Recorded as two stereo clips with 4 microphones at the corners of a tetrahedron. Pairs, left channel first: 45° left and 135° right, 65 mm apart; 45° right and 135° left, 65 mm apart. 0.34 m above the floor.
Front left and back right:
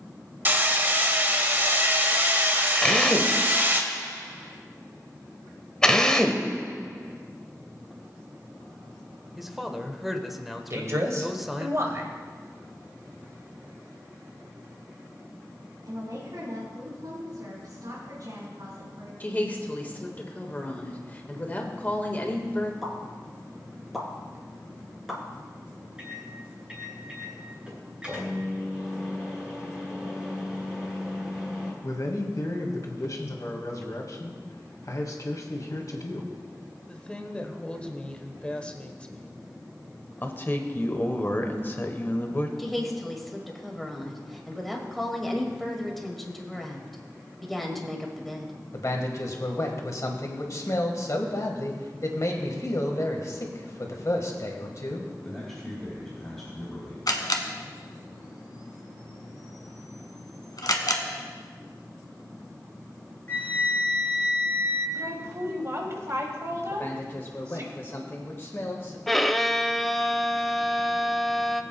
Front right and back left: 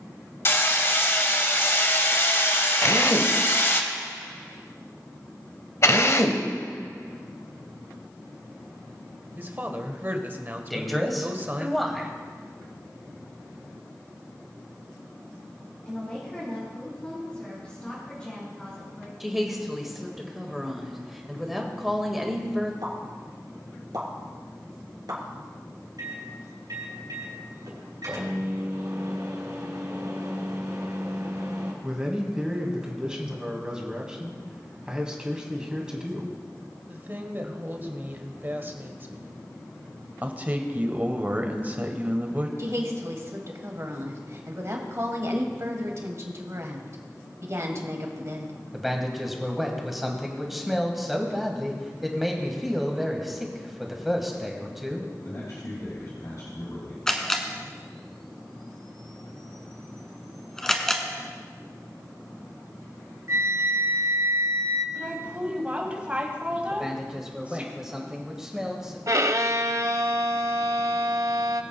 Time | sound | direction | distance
0.5 | hammering | 85° right | 1.0 m
2.8 | a drill | 30° right | 0.8 m
9.4 | a man speaking | 140° left | 1.0 m
10.7 | a man speaking | 135° right | 1.6 m
15.8 | a woman speaking | 120° right | 4 m
19.2 | a woman speaking | 50° left | 1.4 m
22.8 | a pop | 135° left | 3 m
26.0 | a microwave | 150° left | 4 m
31.8 | a man speaking | 60° left | 1.9 m
36.9 | a woman speaking | 105° left | 1.1 m
40.2 | a man speaking | 85° left | 1.1 m
42.6 | a woman speaking | 130° left | 1.7 m
48.7 | a man speaking | 45° left | 1.5 m
55.2 | a man speaking | 40° right | 2.5 m
57.1 | a camera shutter | 35° left | 1.2 m
63.3 | a flute | 100° left | 1.3 m
65.0 | a woman speaking | 160° right | 2 m
66.7 | a man speaking | 55° left | 1.4 m
69.1 | a violin | 130° left | 0.5 m